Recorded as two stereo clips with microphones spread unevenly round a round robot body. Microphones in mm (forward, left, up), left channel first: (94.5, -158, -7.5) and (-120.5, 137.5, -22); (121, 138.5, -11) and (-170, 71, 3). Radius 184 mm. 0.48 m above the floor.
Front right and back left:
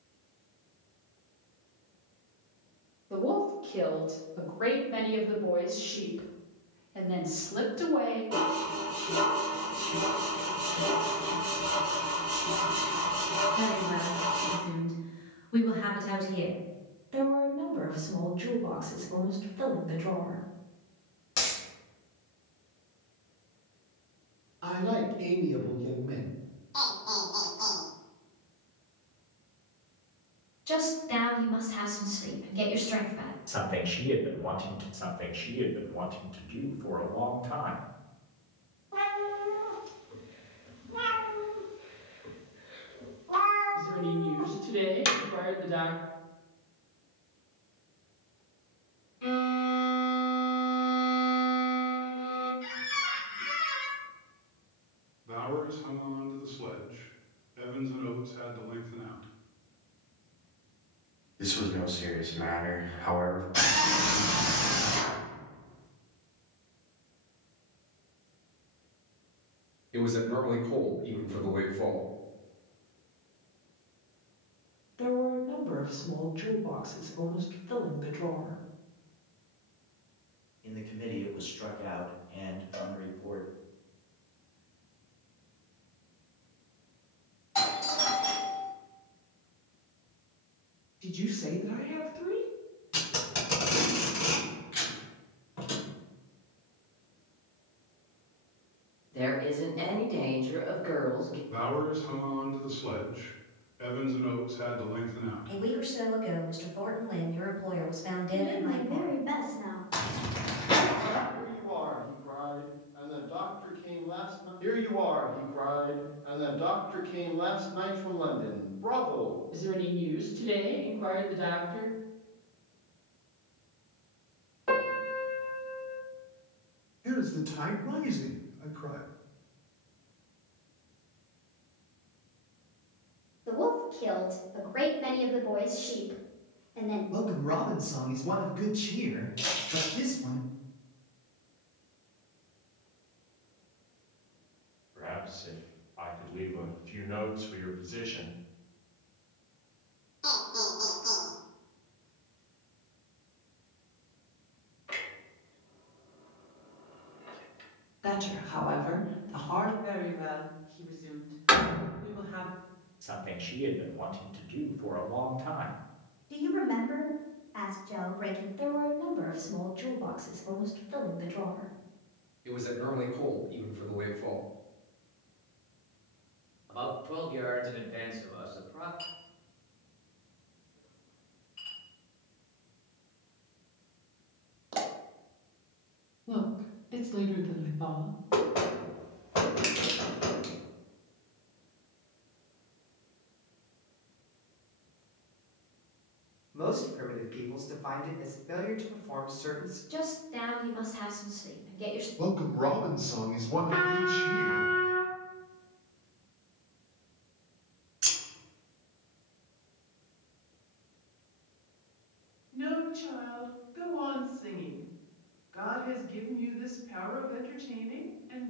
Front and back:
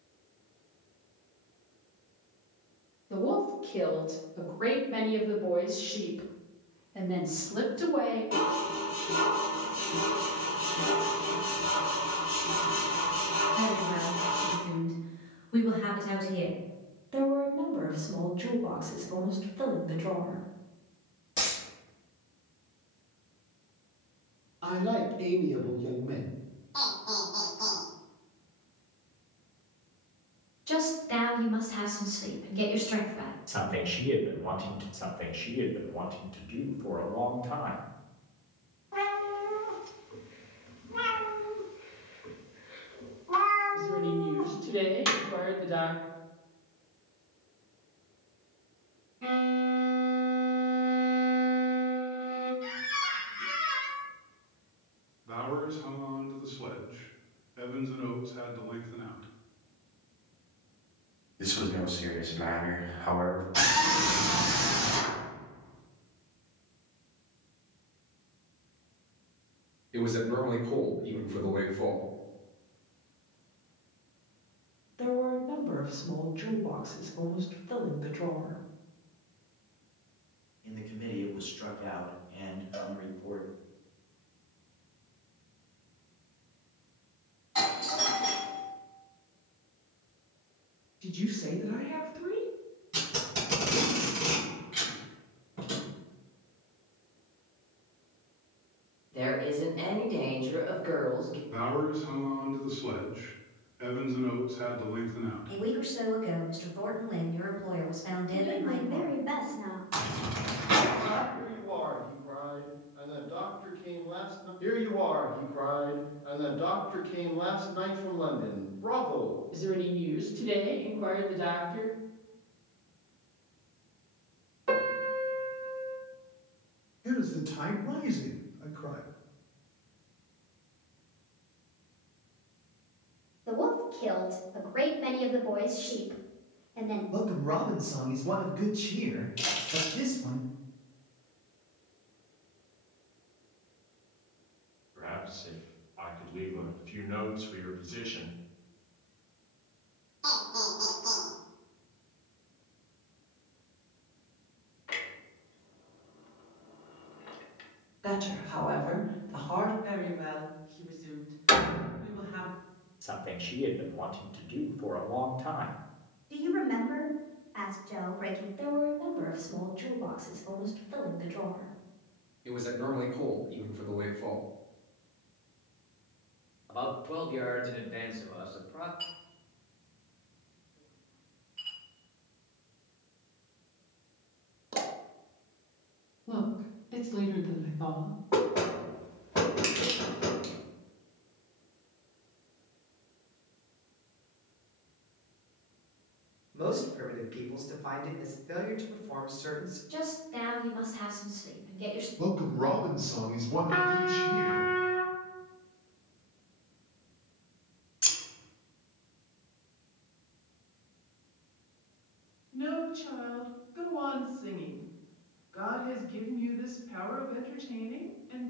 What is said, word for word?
The wolf killed a great many of the boy's sheep and then slipped away Very well, she resumed. We will have it out here. There were a number of small jewel boxes almost filling the drawer. I like amiable young men. Just now you must have some sleep and get your strength back. Something she had been wanting to, something she had been wanting to do for a long time. Is there any news today? Inquired the doctor. Bowers hung on to the sledge. Evans and Oates had to lengthen out. This was no serious matter, however. It was abnormally cold, even for the late fall. There were a number of small jewel boxes almost filling the drawer. In the committee, it was struck out, and on the report, Did you say that I have three? There isn't any danger of girls. Bowers hung on to the sledge. Evans and Oates had to lengthen out. A week or so ago, Mister Thornton Lynn, your employer, was found dead at Hyde Park. I'm doing my very best now. Here you are, he cried, and the doctor came last night. Here you are, he cried, and the doctor came last night from London. Bravo! Is there any news today? Inquired the doctor. Here is the tide rising, I cried. The wolf killed a great many of the boy's sheep, and then... Welcome Robin song is one of good cheer, but this one... Perhaps if I could leave a few notes for your physician. Better, however, the hard... Very well, he resumed. We will have... Something she had been wanting to do for a long time. Do you remember? Asked Joe, breaking... There were a number of small jewel boxes almost filling the drawer. It was abnormally cold, even for the late fall. About twelve yards in advance of us, approx... Look, it's later than I thought. Most primitive peoples defined it as failure to perform certain... Just now you must have some sleep and get your... Welcome Robin song is one of good cheer. No, child, go on singing. God has given you this power of entertaining, and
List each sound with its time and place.
3.1 s a woman speaking: 35° left, 1.3 m; by 8.2 s 75° right, 2.5 m
8.3 s dishes clattering: 55° left, 1.1 m
13.6 s a woman speaking: 10° right, 1.5 m
17.1 s a woman speaking: 145° left, 1.1 m
21.4 s a dropped coin: 60° right, 1.0 m
24.6 s a man speaking: 130° left, 0.9 m
26.7 s laughter: 70° right, 1.9 m
30.7 s a woman speaking: 45° right, 1.6 m
33.5 s a man speaking: 100° right, 1.5 m
34.9 s a man speaking: 65° left, 1.2 m
38.9 s a cat meowing: 25° left, 1.0 m
43.7 s a woman speaking: 85° left, 1.0 m
45.0 s hammering: 75° right, 0.7 m
49.2 s a violin: 95° right, 1.7 m
52.6 s a squeak: 15° right, 0.5 m
55.3 s a man speaking: 175° left, 0.8 m
61.4 s a man speaking: 45° right, 1.2 m
63.5 s a scream: 100° right, 1.5 m
69.9 s a man speaking: 125° right, 1.0 m
75.0 s a woman speaking: 30° right, 0.9 m
80.6 s a man speaking: 35° right, 1.2 m
82.7 s a cowbell: 80° right, 1.8 m
87.5 s a doorbell: 110° right, 1.8 m
91.0 s a woman speaking: 5° left, 1.7 m
92.9 s tape being pulled: 100° right, 1.1 m
99.1 s a woman speaking: 10° right, 1.2 m
101.5 s a man speaking: 105° right, 1.3 m
105.5 s a woman speaking: 55° right, 1.7 m
108.3 s a woman speaking: 120° right, 1.1 m
109.9 s a zipper: 130° right, 0.5 m
111.3 s a man speaking: 105° right, 1.8 m
114.6 s a man speaking: 5° right, 1.2 m
119.5 s a woman speaking: 175° left, 1.2 m
124.7 s a piano: 145° right, 0.9 m
127.0 s a man speaking: 5° left, 1.4 m
133.5 s a woman speaking: 95° right, 1.0 m
137.1 s a man speaking: 120° right, 1.8 m
139.4 s crumpling: 25° left, 1.1 m
144.9 s a man speaking: 130° right, 1.0 m
150.2 s laughter: 115° right, 0.8 m
154.9 s a clunk: 20° left, 0.6 m
158.0 s a woman speaking: 75° right, 1.2 m
159.8 s a woman speaking: 165° right, 0.8 m
161.5 s a door slam: 45° left, 0.7 m
163.0 s a man speaking: 85° left, 0.8 m
166.3 s a woman speaking: 75° right, 1.5 m
168.6 s a woman speaking: 80° right, 1.4 m
172.4 s a man speaking: 135° left, 0.8 m
176.7 s a man speaking: 85° left, 0.8 m
179.0 s a clink: 105° right, 1.8 m
184.7 s a pop: 130° left, 0.6 m
186.3 s a woman speaking: straight ahead, 0.7 m
188.3 s knocking: 65° right, 1.8 m
189.6 s crushing: 145° right, 0.8 m
196.5 s a man speaking: 140° right, 0.9 m
199.9 s a woman speaking: 130° right, 0.8 m
202.2 s a man speaking: 95° right, 1.6 m
203.7 s a trumpet: 85° left, 1.1 m
208.0 s scissors: 85° left, 0.9 m
212.5 s a woman speaking: 40° right, 1.6 m